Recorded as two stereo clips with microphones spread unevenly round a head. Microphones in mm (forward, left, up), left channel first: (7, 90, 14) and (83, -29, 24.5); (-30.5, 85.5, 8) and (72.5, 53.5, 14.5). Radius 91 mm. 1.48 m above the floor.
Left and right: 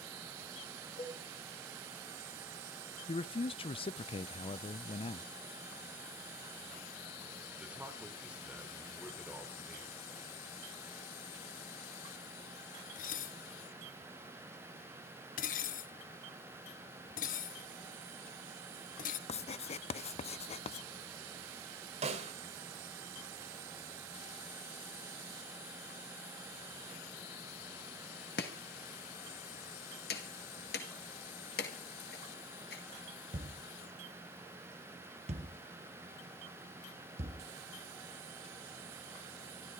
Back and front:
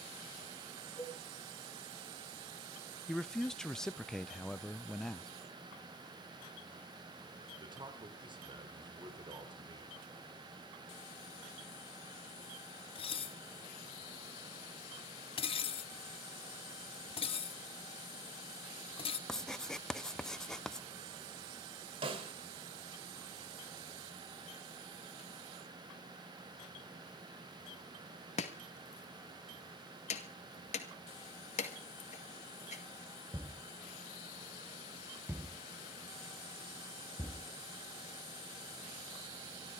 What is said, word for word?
He refused to reciprocate, however, when asked. The talk with Ishtar was worth it all to me.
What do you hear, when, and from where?
1.0 s a cowbell: 90° left, 9.5 m
3.1 s a man speaking: 75° left, 0.6 m
7.6 s a man speaking: 25° left, 4 m
12.9 s dishes clattering: 145° left, 1.1 m
19.3 s writing: 75° left, 0.5 m
22.0 s a snare drum: 35° right, 1.8 m
28.4 s chopping: 155° left, 2 m
33.3 s a thud: 80° right, 1.1 m